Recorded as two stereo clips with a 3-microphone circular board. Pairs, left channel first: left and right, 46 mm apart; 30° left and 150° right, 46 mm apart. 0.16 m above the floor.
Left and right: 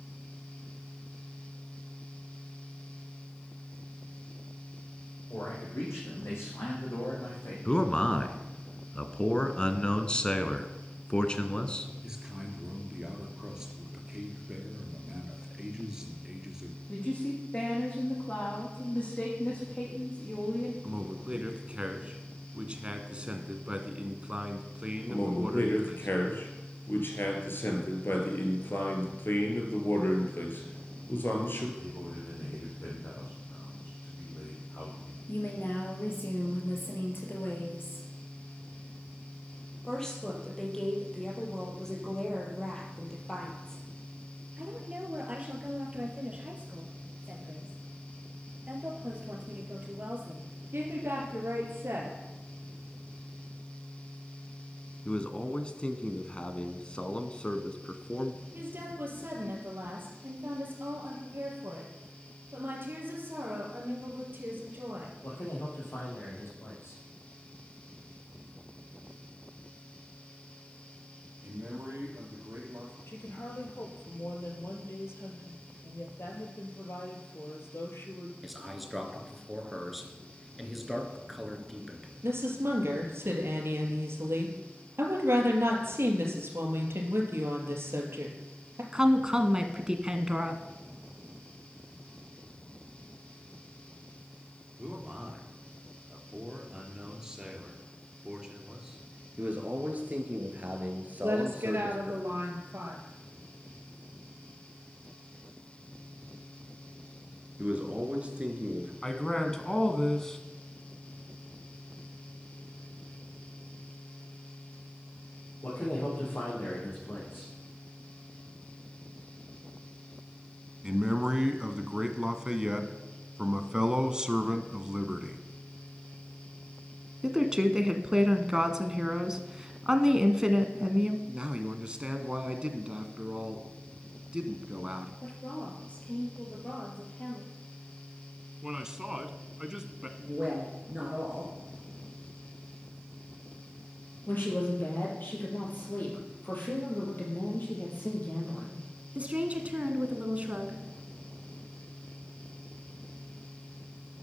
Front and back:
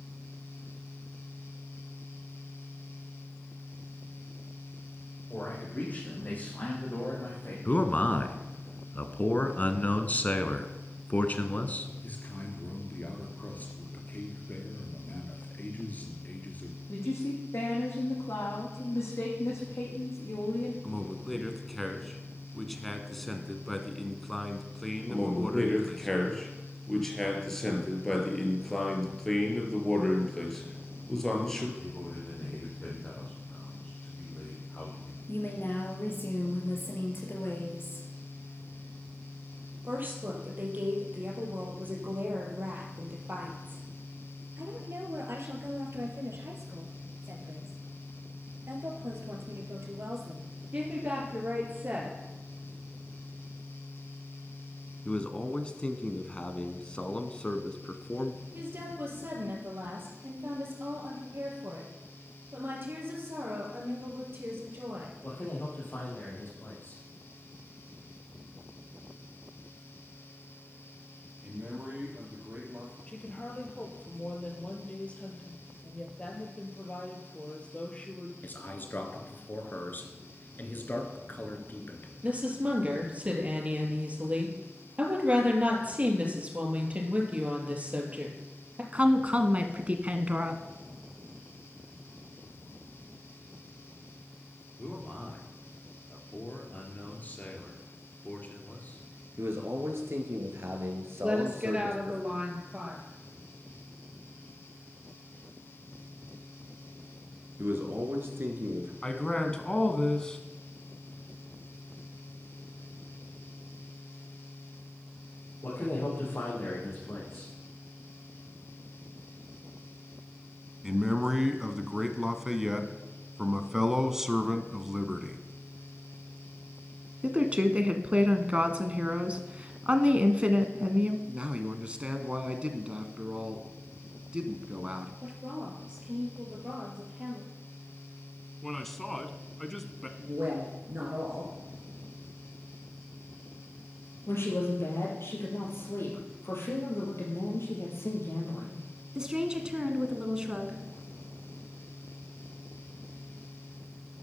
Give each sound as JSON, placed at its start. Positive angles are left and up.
{"t": 5.3, "sound": "a man speaking", "azimuth_deg": 85, "distance_m": 8.0}
{"t": 7.7, "sound": "a man speaking", "azimuth_deg": 40, "distance_m": 1.2}
{"t": 12.0, "sound": "a man speaking", "azimuth_deg": -20, "distance_m": 3.0}
{"t": 16.9, "sound": "a woman speaking", "azimuth_deg": 35, "distance_m": 7.0}
{"t": 20.8, "sound": "a man speaking", "azimuth_deg": -55, "distance_m": 1.6}
{"t": 25.1, "sound": "a man speaking", "azimuth_deg": 110, "distance_m": 3.0}
{"t": 31.8, "sound": "a man speaking", "azimuth_deg": 95, "distance_m": 7.0}
{"t": 35.3, "sound": "a woman speaking", "azimuth_deg": 60, "distance_m": 4.0}
{"t": 39.9, "sound": "a woman speaking", "azimuth_deg": 165, "distance_m": 4.0}
{"t": 44.6, "sound": "a woman speaking", "azimuth_deg": -150, "distance_m": 3.0}
{"t": 50.7, "sound": "a woman speaking", "azimuth_deg": -110, "distance_m": 3.0}
{"t": 55.0, "sound": "a man speaking", "azimuth_deg": 65, "distance_m": 1.1}
{"t": 58.5, "sound": "a woman speaking", "azimuth_deg": -125, "distance_m": 4.5}
{"t": 65.2, "sound": "a man speaking", "azimuth_deg": 70, "distance_m": 6.0}
{"t": 71.4, "sound": "a man speaking", "azimuth_deg": -100, "distance_m": 4.0}
{"t": 73.1, "sound": "a woman speaking", "azimuth_deg": 90, "distance_m": 3.0}
{"t": 78.4, "sound": "a man speaking", "azimuth_deg": -5, "distance_m": 2.5}
{"t": 82.2, "sound": "a woman speaking", "azimuth_deg": -95, "distance_m": 3.5}
{"t": 88.9, "sound": "a woman speaking", "azimuth_deg": -150, "distance_m": 1.1}
{"t": 94.8, "sound": "a man speaking", "azimuth_deg": -15, "distance_m": 3.0}
{"t": 99.4, "sound": "a man speaking", "azimuth_deg": -140, "distance_m": 2.5}
{"t": 101.2, "sound": "a woman speaking", "azimuth_deg": -85, "distance_m": 3.0}
{"t": 107.6, "sound": "a man speaking", "azimuth_deg": -145, "distance_m": 2.0}
{"t": 109.0, "sound": "a man speaking", "azimuth_deg": 45, "distance_m": 1.3}
{"t": 115.6, "sound": "a man speaking", "azimuth_deg": 55, "distance_m": 6.5}
{"t": 120.8, "sound": "a man speaking", "azimuth_deg": -95, "distance_m": 1.1}
{"t": 127.2, "sound": "a woman speaking", "azimuth_deg": -150, "distance_m": 1.1}
{"t": 131.3, "sound": "a man speaking", "azimuth_deg": -125, "distance_m": 1.3}
{"t": 135.2, "sound": "a woman speaking", "azimuth_deg": 145, "distance_m": 3.5}
{"t": 138.6, "sound": "a man speaking", "azimuth_deg": -50, "distance_m": 1.1}
{"t": 140.2, "sound": "a woman speaking", "azimuth_deg": -160, "distance_m": 2.5}
{"t": 144.3, "sound": "a woman speaking", "azimuth_deg": 50, "distance_m": 4.5}
{"t": 149.2, "sound": "a woman speaking", "azimuth_deg": -95, "distance_m": 1.6}